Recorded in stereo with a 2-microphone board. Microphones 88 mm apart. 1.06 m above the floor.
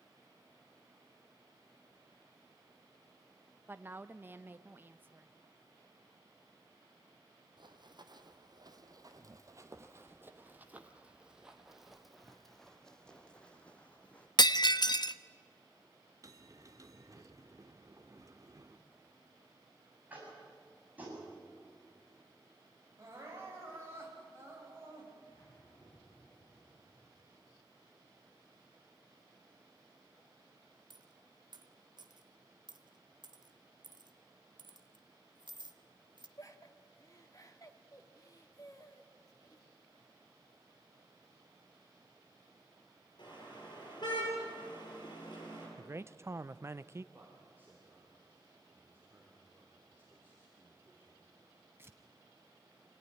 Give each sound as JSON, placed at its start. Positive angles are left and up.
{"t": 3.7, "sound": "a woman speaking", "side_deg": -25, "distance_m": 0.9}
{"t": 7.6, "sound": "running footsteps", "side_deg": -60, "distance_m": 2.0}
{"t": 14.4, "sound": "breaking glass", "side_deg": 55, "distance_m": 0.7}
{"t": 16.2, "sound": "a bell", "side_deg": -40, "distance_m": 1.3}
{"t": 20.1, "sound": "tapping", "side_deg": -20, "distance_m": 8.0}
{"t": 23.0, "sound": "crying", "side_deg": -30, "distance_m": 5.0}
{"t": 25.3, "sound": "a whoosh", "side_deg": 40, "distance_m": 8.5}
{"t": 30.9, "sound": "a dropped coin", "side_deg": -55, "distance_m": 1.2}
{"t": 36.4, "sound": "laughter", "side_deg": 40, "distance_m": 1.8}
{"t": 43.2, "sound": "a car horn", "side_deg": 55, "distance_m": 9.0}
{"t": 45.8, "sound": "a man speaking", "side_deg": -30, "distance_m": 0.6}
{"t": 47.1, "sound": "a man speaking", "side_deg": -25, "distance_m": 3.5}
{"t": 51.8, "sound": "tearing paper", "side_deg": -25, "distance_m": 1.4}